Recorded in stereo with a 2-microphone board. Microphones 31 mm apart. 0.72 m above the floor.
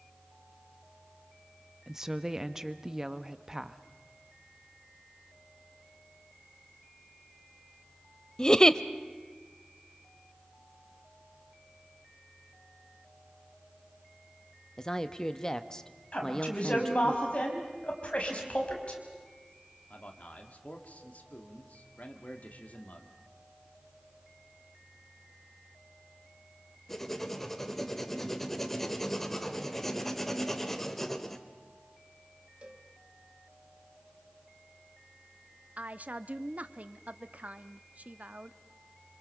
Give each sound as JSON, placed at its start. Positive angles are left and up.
{"t": 1.9, "sound": "a woman speaking", "side_deg": -15, "distance_m": 0.9}
{"t": 8.4, "sound": "a giggle", "side_deg": 25, "distance_m": 0.7}
{"t": 14.8, "sound": "a woman speaking", "side_deg": 20, "distance_m": 1.0}
{"t": 16.1, "sound": "a woman speaking", "side_deg": 40, "distance_m": 5.0}
{"t": 19.9, "sound": "a man speaking", "side_deg": 50, "distance_m": 2.0}
{"t": 26.9, "sound": "writing", "side_deg": 5, "distance_m": 1.3}
{"t": 32.6, "sound": "a cowbell", "side_deg": -35, "distance_m": 1.9}
{"t": 35.8, "sound": "a woman speaking", "side_deg": -55, "distance_m": 0.9}